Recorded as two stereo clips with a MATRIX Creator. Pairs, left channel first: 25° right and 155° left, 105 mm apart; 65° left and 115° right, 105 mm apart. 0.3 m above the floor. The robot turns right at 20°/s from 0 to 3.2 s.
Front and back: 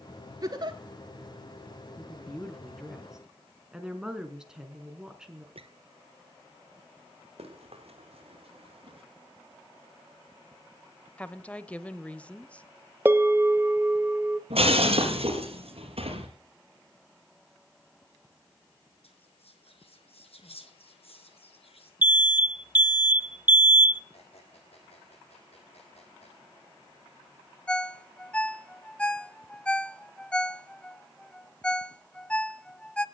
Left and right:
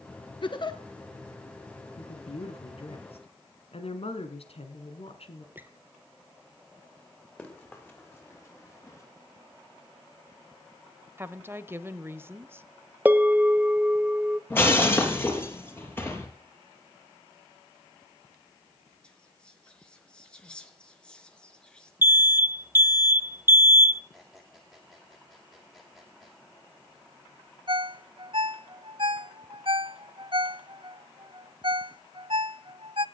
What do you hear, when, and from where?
0.4 s a giggle: 105° left, 1.7 m; by 0.8 s 115° left, 1.7 m
2.0 s a woman speaking: 50° left, 3 m; by 5.5 s 75° left, 3 m
5.5 s a squeak: 175° left, 1.3 m
7.4 s running footsteps: 140° left, 5.5 m; by 9.0 s 130° left, 5.5 m
11.2 s a woman speaking: 80° right, 1.0 m
13.1 s a bell: 160° right, 0.7 m
14.5 s breaking glass: 135° left, 4.5 m
19.0 s whispering: 15° right, 4.5 m
22.0 s an alarm: 150° right, 0.6 m
24.1 s a squeak: 20° right, 10 m
27.7 s a ringtone: 100° right, 0.5 m